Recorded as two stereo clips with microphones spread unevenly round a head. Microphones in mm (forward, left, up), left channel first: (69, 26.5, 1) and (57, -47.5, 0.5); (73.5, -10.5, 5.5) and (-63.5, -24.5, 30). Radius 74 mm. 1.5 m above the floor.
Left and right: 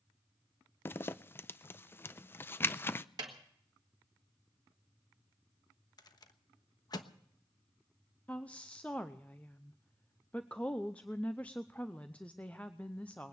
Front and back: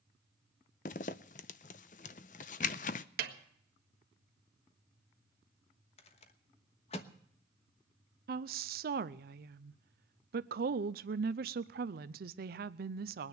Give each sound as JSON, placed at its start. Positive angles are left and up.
{"t": 0.8, "sound": "a zipper", "azimuth_deg": 35, "distance_m": 0.6}
{"t": 3.2, "sound": "a snare drum", "azimuth_deg": -160, "distance_m": 1.6}
{"t": 6.0, "sound": "a rattle", "azimuth_deg": 60, "distance_m": 1.1}
{"t": 8.3, "sound": "a woman speaking", "azimuth_deg": 160, "distance_m": 0.6}